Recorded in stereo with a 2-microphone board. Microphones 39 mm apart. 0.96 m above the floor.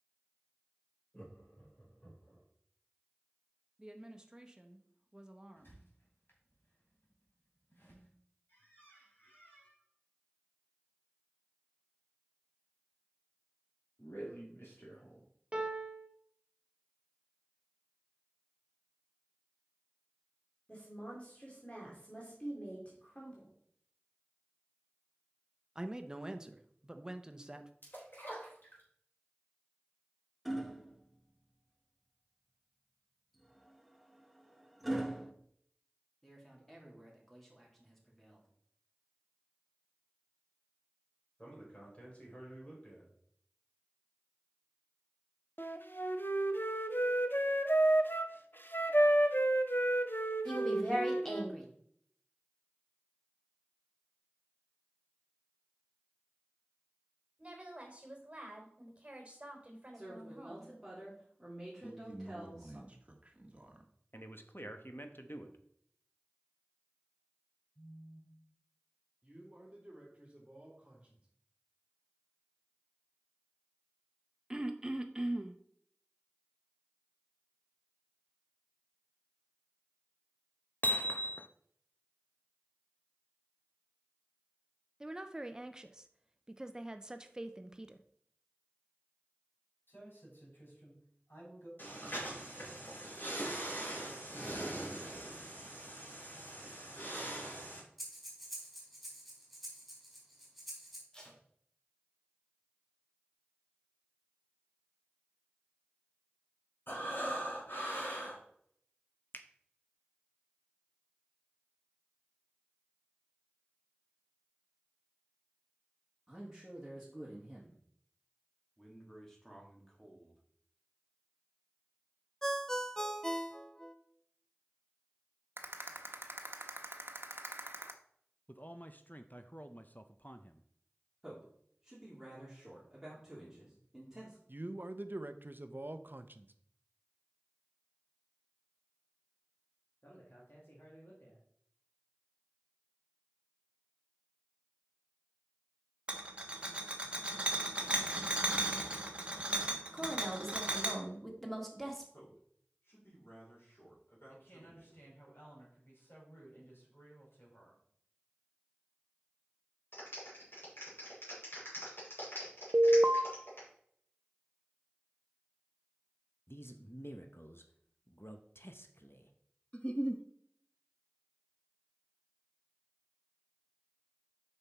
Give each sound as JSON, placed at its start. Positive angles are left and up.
{"t": 1.1, "sound": "laughter", "side_deg": 30, "distance_m": 3.5}
{"t": 3.8, "sound": "a woman speaking", "side_deg": -20, "distance_m": 1.1}
{"t": 5.6, "sound": "a squeak", "side_deg": 65, "distance_m": 3.5}
{"t": 8.5, "sound": "a squeak", "side_deg": 60, "distance_m": 5.5}
{"t": 14.0, "sound": "a man speaking", "side_deg": 75, "distance_m": 3.0}
{"t": 15.5, "sound": "a piano", "side_deg": -25, "distance_m": 1.3}
{"t": 20.7, "sound": "a woman speaking", "side_deg": 35, "distance_m": 2.0}
{"t": 25.8, "sound": "a man speaking", "side_deg": -15, "distance_m": 0.8}
{"t": 27.8, "sound": "a splash", "side_deg": 55, "distance_m": 3.5}
{"t": 30.4, "sound": "hammering", "side_deg": 0, "distance_m": 0.8}
{"t": 36.2, "sound": "a man speaking", "side_deg": 5, "distance_m": 2.5}
{"t": 41.4, "sound": "a man speaking", "side_deg": 30, "distance_m": 4.0}
{"t": 45.6, "sound": "a flute", "side_deg": 55, "distance_m": 0.7}
{"t": 50.5, "sound": "a woman speaking", "side_deg": 5, "distance_m": 1.9}
{"t": 57.4, "sound": "a woman speaking", "side_deg": -30, "distance_m": 3.5}
{"t": 59.9, "sound": "a woman speaking", "side_deg": 0, "distance_m": 2.5}
{"t": 61.8, "sound": "a man speaking", "side_deg": -30, "distance_m": 1.6}
{"t": 64.1, "sound": "a man speaking", "side_deg": 65, "distance_m": 1.0}
{"t": 67.8, "sound": "a phone buzzing", "side_deg": 70, "distance_m": 4.5}
{"t": 69.2, "sound": "a man speaking", "side_deg": -30, "distance_m": 2.5}
{"t": 74.5, "sound": "throat clearing", "side_deg": -20, "distance_m": 0.7}
{"t": 80.8, "sound": "hammering", "side_deg": 50, "distance_m": 0.5}
{"t": 85.0, "sound": "a woman speaking", "side_deg": -15, "distance_m": 0.6}
{"t": 89.9, "sound": "a man speaking", "side_deg": 60, "distance_m": 5.5}
{"t": 91.8, "sound": "breathing", "side_deg": 55, "distance_m": 4.5}
{"t": 98.0, "sound": "breathing", "side_deg": 5, "distance_m": 4.5}
{"t": 101.1, "sound": "tape being pulled", "side_deg": 15, "distance_m": 1.9}
{"t": 106.9, "sound": "breathing", "side_deg": 65, "distance_m": 4.5}
{"t": 109.3, "sound": "a finger snap", "side_deg": 55, "distance_m": 0.7}
{"t": 116.3, "sound": "a man speaking", "side_deg": 0, "distance_m": 1.7}
{"t": 118.8, "sound": "a man speaking", "side_deg": 10, "distance_m": 2.0}
{"t": 122.4, "sound": "a ringtone", "side_deg": 10, "distance_m": 0.7}
{"t": 125.6, "sound": "a rattle", "side_deg": -65, "distance_m": 0.8}
{"t": 128.5, "sound": "a man speaking", "side_deg": 45, "distance_m": 0.5}
{"t": 131.2, "sound": "a man speaking", "side_deg": -10, "distance_m": 2.5}
{"t": 134.5, "sound": "a man speaking", "side_deg": -55, "distance_m": 0.6}
{"t": 140.0, "sound": "a man speaking", "side_deg": 65, "distance_m": 2.0}
{"t": 146.1, "sound": "a rattle", "side_deg": -30, "distance_m": 1.2}
{"t": 149.9, "sound": "a woman speaking", "side_deg": 5, "distance_m": 2.0}
{"t": 152.1, "sound": "a man speaking", "side_deg": 75, "distance_m": 3.5}
{"t": 154.3, "sound": "a woman speaking", "side_deg": 70, "distance_m": 4.5}
{"t": 159.9, "sound": "a clap", "side_deg": 60, "distance_m": 4.5}
{"t": 162.7, "sound": "an alarm", "side_deg": -45, "distance_m": 0.5}
{"t": 166.5, "sound": "a man speaking", "side_deg": 75, "distance_m": 0.6}
{"t": 169.7, "sound": "a giggle", "side_deg": 30, "distance_m": 0.7}